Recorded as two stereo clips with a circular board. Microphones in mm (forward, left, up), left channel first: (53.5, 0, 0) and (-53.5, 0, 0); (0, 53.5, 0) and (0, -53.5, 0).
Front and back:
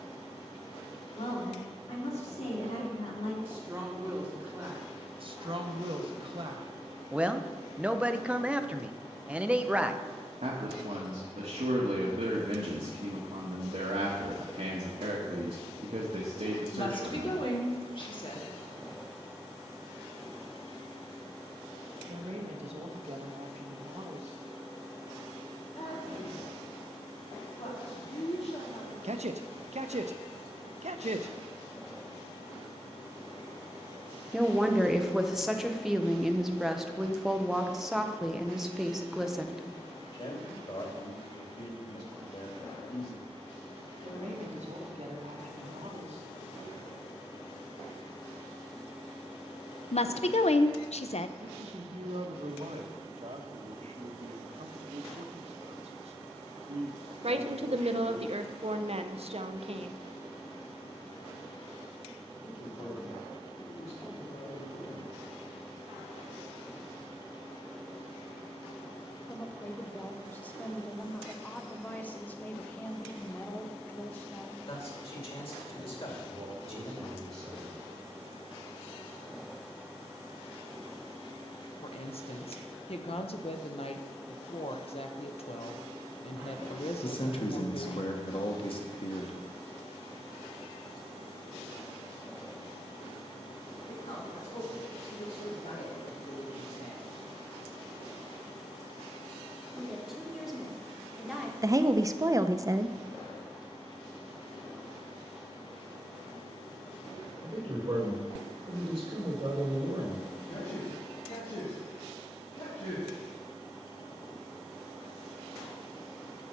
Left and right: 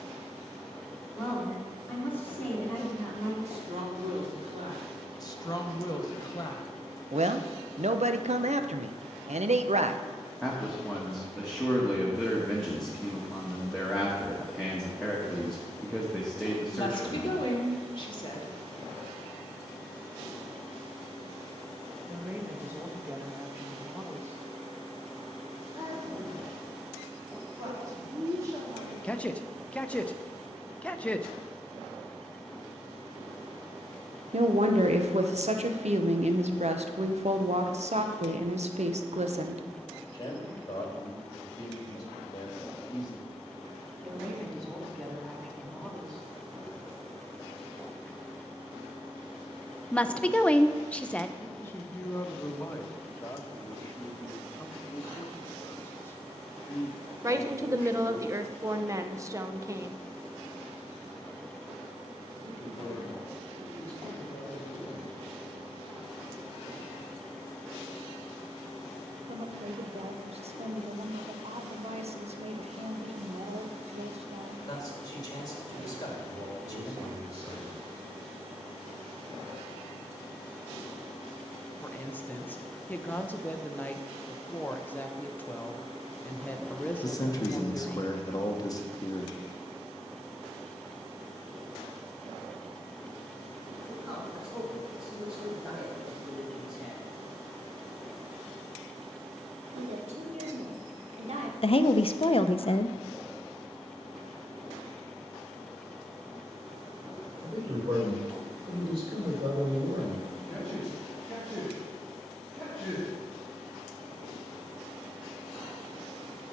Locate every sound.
1.1 s a woman speaking: 15° left, 3 m
3.5 s a woman speaking: 110° right, 3 m
5.2 s a woman speaking: 145° left, 1.2 m
7.1 s a man speaking: 100° right, 0.6 m
10.4 s a man speaking: straight behind, 1.2 m
16.7 s a woman speaking: 45° left, 1.6 m
22.1 s a woman speaking: 160° right, 1.4 m
25.8 s a woman speaking: 25° right, 3 m
29.0 s a man speaking: 170° left, 0.6 m
34.3 s a woman speaking: 95° right, 0.9 m
40.1 s a man speaking: 35° left, 2.5 m
44.0 s a woman speaking: straight behind, 2.5 m
49.9 s a woman speaking: 10° left, 0.5 m
51.4 s a man speaking: 160° left, 1.0 m
57.2 s a woman speaking: 155° right, 0.6 m
62.3 s a man speaking: 10° left, 3.5 m
69.3 s a woman speaking: 75° right, 0.9 m
74.7 s a man speaking: 35° left, 2.5 m
76.2 s a man speaking: 120° right, 4 m
81.8 s a woman speaking: 15° left, 0.8 m
87.0 s a man speaking: 35° left, 1.2 m
93.9 s a man speaking: 5° right, 1.9 m
99.8 s a woman speaking: 95° right, 1.7 m
101.6 s a woman speaking: 120° left, 0.5 m
107.4 s a man speaking: 130° right, 4 m
110.5 s a man speaking: 10° left, 2.5 m